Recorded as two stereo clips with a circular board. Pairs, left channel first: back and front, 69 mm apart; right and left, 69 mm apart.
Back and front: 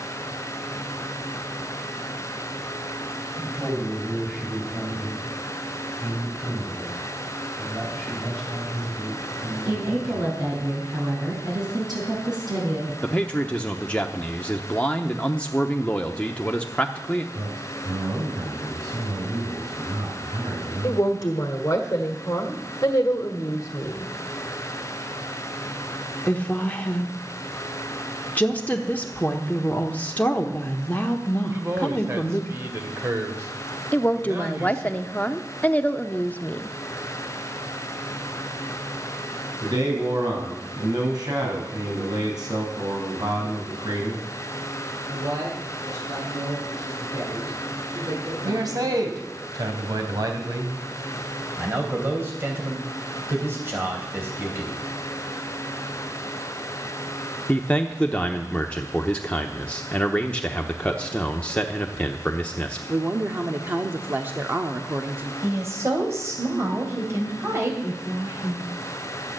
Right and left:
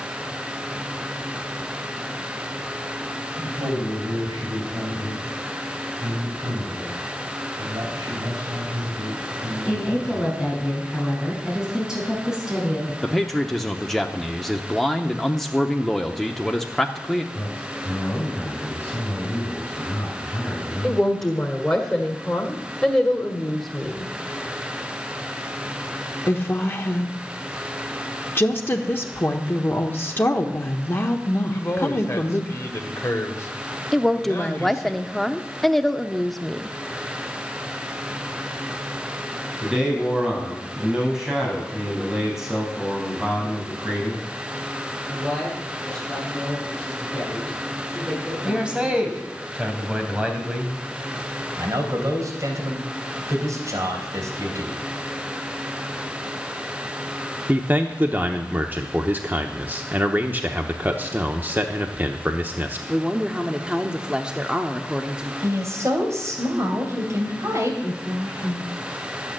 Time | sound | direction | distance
3.4 | a man speaking | 80° left | 3.5 m
9.7 | a woman speaking | 10° left | 5.5 m
13.0 | a man speaking | 165° right | 0.8 m
17.3 | a man speaking | 20° right | 7.5 m
20.8 | a woman speaking | 165° right | 1.5 m
26.3 | a woman speaking | 125° right | 1.1 m
31.5 | a man speaking | 45° right | 1.9 m
33.9 | a woman speaking | 175° right | 0.7 m
39.6 | a man speaking | 5° left | 4.5 m
45.1 | a man speaking | 15° right | 8 m
48.5 | a man speaking | 15° left | 2.5 m
51.6 | a man speaking | 55° left | 3.5 m
57.5 | a man speaking | 125° left | 0.8 m
62.9 | a woman speaking | 25° left | 0.9 m
65.4 | a woman speaking | 50° left | 3 m
67.8 | a woman speaking | 10° left | 8 m